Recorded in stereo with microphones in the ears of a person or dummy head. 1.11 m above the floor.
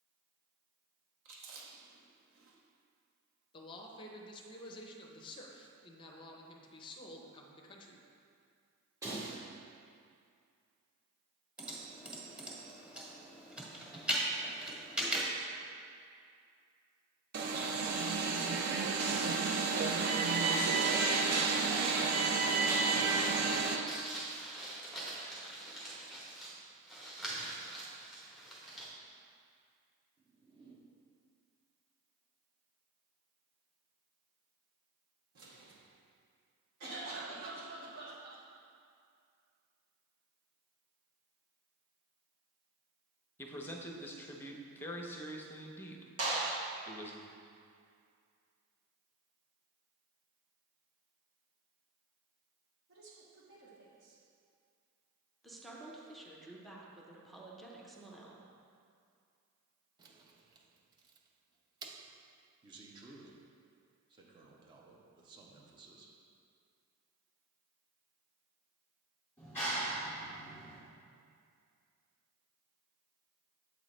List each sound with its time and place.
1.2 s chewing: 75° right (ahead or behind), 0.9 m
3.5 s a man speaking: 30° left (ahead or behind), 0.6 m
9.0 s a door slam: 20° right (ahead or behind), 1.3 m
11.6 s typing on a keyboard: centre (ahead or behind), 1.1 m
17.3 s an alarm: 55° right (ahead or behind), 0.5 m
23.9 s crumpling: centre (ahead or behind), 0.9 m
30.2 s a whoosh: 25° right (ahead or behind), 0.8 m
35.4 s keys jangling: 75° right (ahead or behind), 1.1 m
36.8 s a cough: 75° right (ahead or behind), 1.9 m
43.4 s a man speaking: 15° left (ahead or behind), 0.6 m
46.2 s a clap: 70° right (ahead or behind), 1.7 m
52.9 s a woman speaking: 70° right (ahead or behind), 1.6 m
55.4 s a woman speaking: centre (ahead or behind), 0.6 m
60.0 s keys jangling: 20° right (ahead or behind), 0.6 m
62.6 s a man speaking: 20° right (ahead or behind), 0.6 m
69.4 s a clap: 10° left (ahead or behind), 2 m